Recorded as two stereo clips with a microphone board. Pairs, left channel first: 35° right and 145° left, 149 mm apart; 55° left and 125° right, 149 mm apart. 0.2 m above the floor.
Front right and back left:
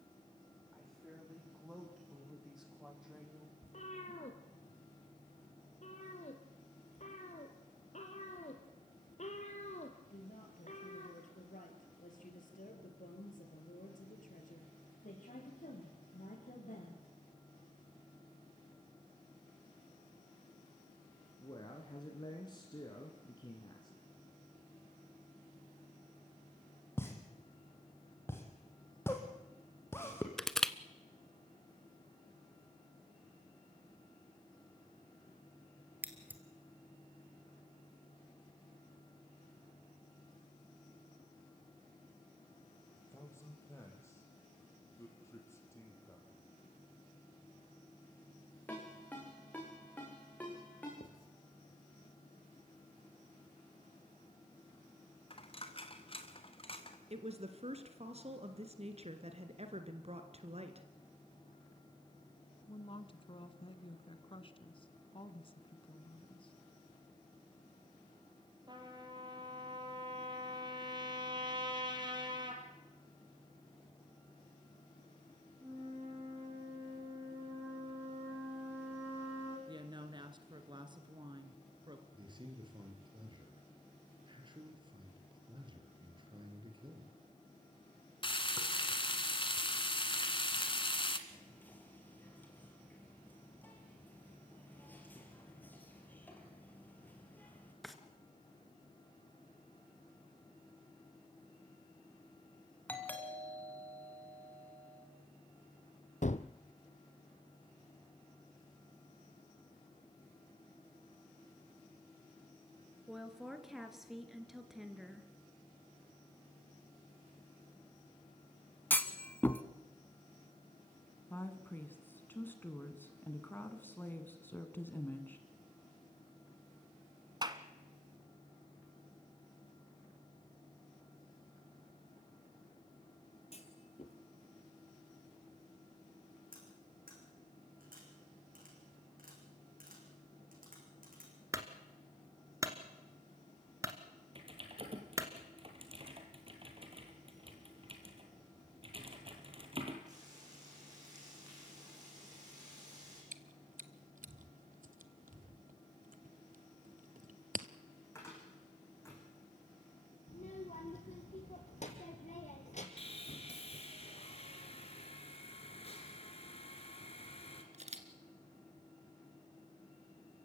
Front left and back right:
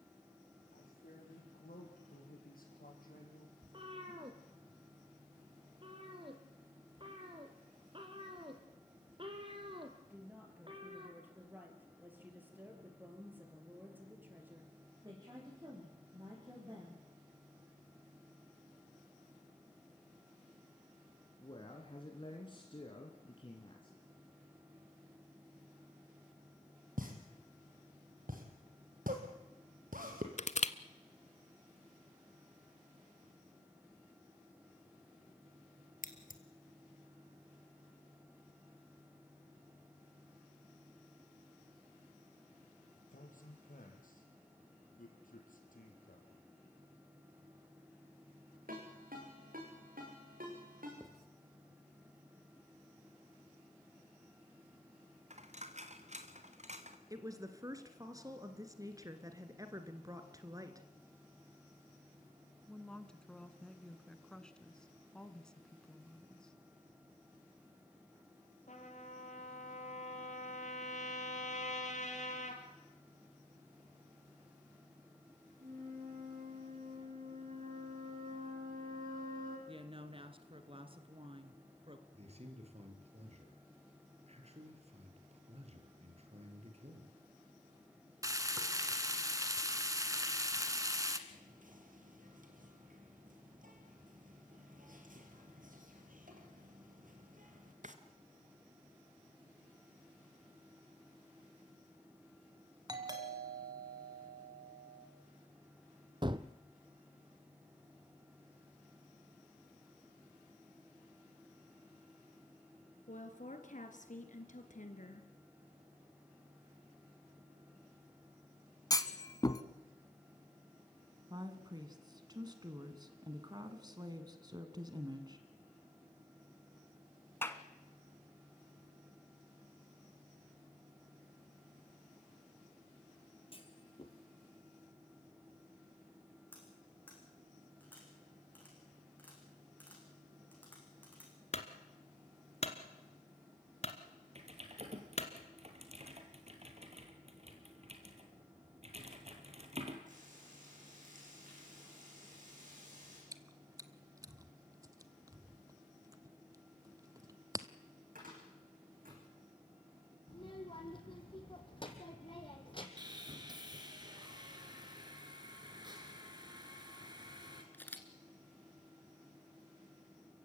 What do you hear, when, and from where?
0.7 s a woman speaking: 55° left, 8 m; by 3.5 s 60° left, 6 m
3.6 s a cat meowing: 70° right, 2.5 m
10.1 s a woman speaking: 50° right, 4.5 m
15.0 s a woman speaking: 60° right, 6 m
21.4 s a man speaking: 15° left, 2 m
27.0 s a pop: 110° right, 3 m
30.4 s crushing: 50° left, 0.8 m
36.0 s scissors: 70° left, 1.9 m
43.0 s a man speaking: 35° left, 4.5 m
48.7 s a ringtone: 115° right, 7 m
51.0 s writing: 30° right, 2.5 m
55.3 s a dropped coin: 85° right, 2.5 m
57.1 s a woman speaking: 175° left, 2.0 m
62.7 s a woman speaking: 25° right, 1.3 m
68.7 s a trumpet: 90° left, 3 m
75.6 s a flute: 140° right, 7.5 m
79.7 s a woman speaking: 165° right, 1.9 m
82.1 s a man speaking: 160° right, 3.5 m
88.2 s frying: 70° right, 1.3 m
91.3 s whispering: 110° right, 4.5 m
97.8 s a drawer: 125° right, 1.4 m
102.9 s a doorbell: 105° right, 2 m
106.2 s a gunshot: 65° right, 0.9 m
113.1 s a woman speaking: 60° left, 2.5 m
118.9 s a clunk: 30° left, 1.0 m
121.3 s a woman speaking: 100° right, 1.6 m
127.4 s a clap: 120° left, 1.2 m
133.5 s a clunk: 5° left, 2 m
136.5 s cutlery clinking: 135° left, 6 m
141.5 s a clunk: 80° left, 1.7 m
144.3 s typing on a keyboard: 165° right, 2.5 m
150.1 s frying: 150° right, 10 m
153.3 s chewing: 170° left, 0.8 m
158.2 s a cupboard door: 105° right, 8 m
160.3 s a child speaking: straight ahead, 3.5 m
163.0 s sawing: 70° right, 2.5 m
167.7 s a camera shutter: 130° left, 1.7 m